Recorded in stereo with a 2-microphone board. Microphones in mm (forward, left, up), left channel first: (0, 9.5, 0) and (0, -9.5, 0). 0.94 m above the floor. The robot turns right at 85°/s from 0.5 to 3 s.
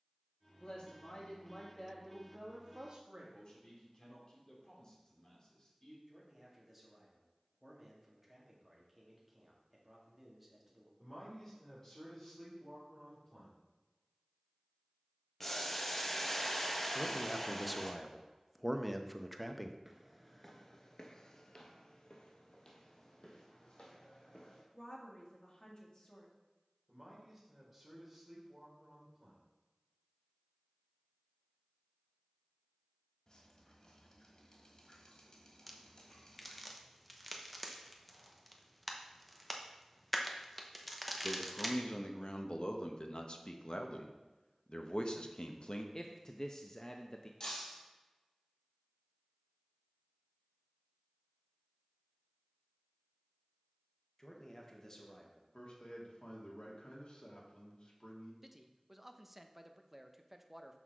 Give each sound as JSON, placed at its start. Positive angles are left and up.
{"t": 0.6, "sound": "a woman speaking", "azimuth_deg": 45, "distance_m": 1.5}
{"t": 3.2, "sound": "a man speaking", "side_deg": 45, "distance_m": 3.0}
{"t": 6.1, "sound": "a man speaking", "side_deg": -5, "distance_m": 2.0}
{"t": 11.0, "sound": "a man speaking", "side_deg": 30, "distance_m": 3.0}
{"t": 15.4, "sound": "boiling", "side_deg": 20, "distance_m": 1.0}
{"t": 16.9, "sound": "a man speaking", "side_deg": 0, "distance_m": 0.6}
{"t": 19.9, "sound": "footsteps", "side_deg": -10, "distance_m": 0.9}
{"t": 24.7, "sound": "a woman speaking", "side_deg": 50, "distance_m": 1.8}
{"t": 26.9, "sound": "a man speaking", "side_deg": 0, "distance_m": 2.5}
{"t": 33.3, "sound": "dripping", "side_deg": 45, "distance_m": 1.5}
{"t": 35.7, "sound": "a crack", "side_deg": 5, "distance_m": 0.9}
{"t": 41.2, "sound": "a man speaking", "side_deg": 60, "distance_m": 0.8}
{"t": 45.9, "sound": "a man speaking", "side_deg": 30, "distance_m": 0.5}
{"t": 47.4, "sound": "breaking glass", "side_deg": 40, "distance_m": 2.5}
{"t": 54.2, "sound": "a man speaking", "side_deg": 30, "distance_m": 1.1}
{"t": 55.5, "sound": "a man speaking", "side_deg": 70, "distance_m": 1.7}
{"t": 58.4, "sound": "a man speaking", "side_deg": -10, "distance_m": 0.6}